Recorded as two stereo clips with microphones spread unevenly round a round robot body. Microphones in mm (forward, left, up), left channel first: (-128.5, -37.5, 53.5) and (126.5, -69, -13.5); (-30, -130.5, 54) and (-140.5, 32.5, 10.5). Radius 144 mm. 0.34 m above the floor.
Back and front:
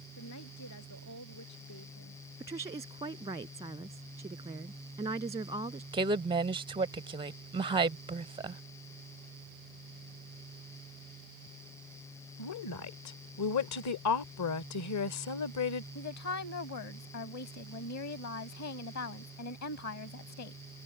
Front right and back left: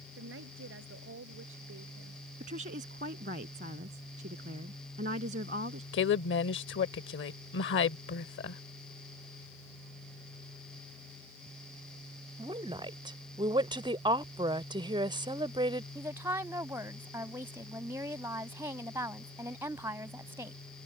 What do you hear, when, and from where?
0.2 s a woman speaking: 135° left
2.4 s a woman speaking: 70° left
5.9 s a woman speaking: 60° right
12.4 s a woman speaking: 170° left
15.9 s a woman speaking: 165° right